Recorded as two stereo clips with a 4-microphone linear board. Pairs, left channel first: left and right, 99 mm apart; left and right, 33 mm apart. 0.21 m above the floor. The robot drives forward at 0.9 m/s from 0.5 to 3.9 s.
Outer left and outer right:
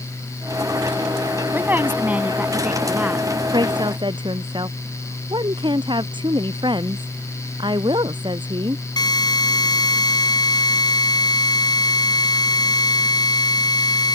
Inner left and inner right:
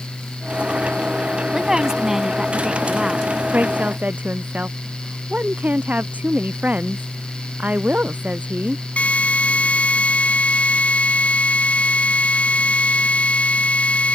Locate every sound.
1.5 s a woman speaking: 20° right (ahead or behind); by 3.3 s 10° right (ahead or behind)
3.5 s a woman speaking: 50° right (ahead or behind); by 8.8 s 55° right (ahead or behind)
9.0 s a drill: 45° left (ahead or behind)